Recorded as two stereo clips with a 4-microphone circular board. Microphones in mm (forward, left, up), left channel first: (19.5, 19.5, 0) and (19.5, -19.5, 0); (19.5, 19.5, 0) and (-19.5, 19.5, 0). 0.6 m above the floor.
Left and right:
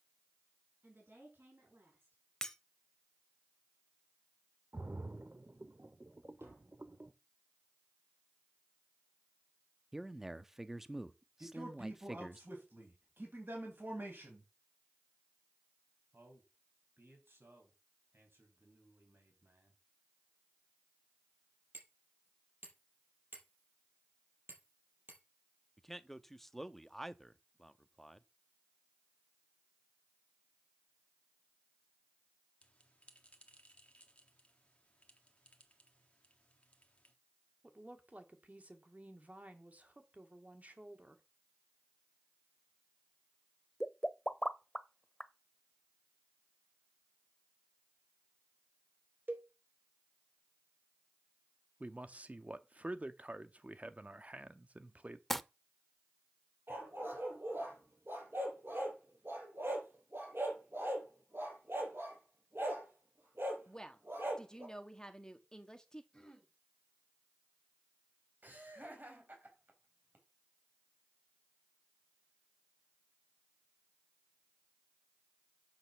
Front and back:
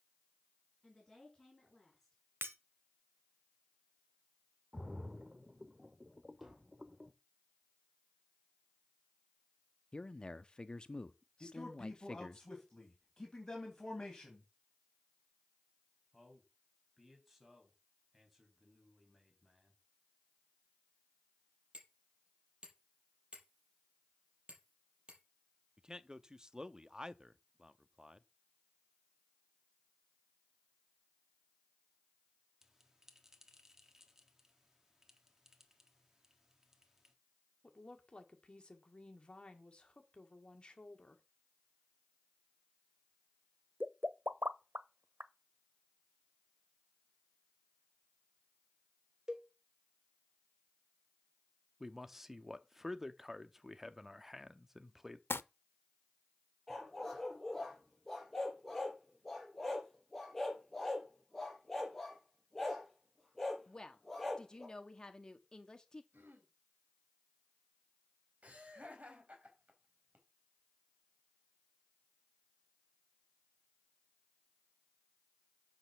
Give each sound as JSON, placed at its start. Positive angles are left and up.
{"t": 0.8, "sound": "a woman speaking", "azimuth_deg": -75, "distance_m": 5.0}
{"t": 2.4, "sound": "breaking glass", "azimuth_deg": 160, "distance_m": 0.9}
{"t": 4.7, "sound": "a splash", "azimuth_deg": -110, "distance_m": 0.8}
{"t": 6.4, "sound": "tapping", "azimuth_deg": -95, "distance_m": 4.5}
{"t": 9.9, "sound": "a man speaking", "azimuth_deg": -20, "distance_m": 0.6}
{"t": 11.4, "sound": "a man speaking", "azimuth_deg": -75, "distance_m": 3.5}
{"t": 16.1, "sound": "a man speaking", "azimuth_deg": -95, "distance_m": 4.0}
{"t": 21.7, "sound": "hammering", "azimuth_deg": -120, "distance_m": 5.0}
{"t": 25.8, "sound": "a man speaking", "azimuth_deg": 155, "distance_m": 0.6}
{"t": 32.6, "sound": "a bell", "azimuth_deg": 110, "distance_m": 1.4}
{"t": 37.6, "sound": "a woman speaking", "azimuth_deg": -55, "distance_m": 1.6}
{"t": 43.8, "sound": "a pop", "azimuth_deg": 165, "distance_m": 0.7}
{"t": 49.3, "sound": "a cowbell", "azimuth_deg": -115, "distance_m": 1.9}
{"t": 51.8, "sound": "a man speaking", "azimuth_deg": -105, "distance_m": 0.7}
{"t": 55.3, "sound": "crumpling", "azimuth_deg": 5, "distance_m": 0.5}
{"t": 56.7, "sound": "a dog barking", "azimuth_deg": -85, "distance_m": 4.5}
{"t": 63.7, "sound": "a woman speaking", "azimuth_deg": 45, "distance_m": 1.0}
{"t": 66.1, "sound": "throat clearing", "azimuth_deg": 165, "distance_m": 3.5}
{"t": 68.4, "sound": "laughter", "azimuth_deg": -130, "distance_m": 3.5}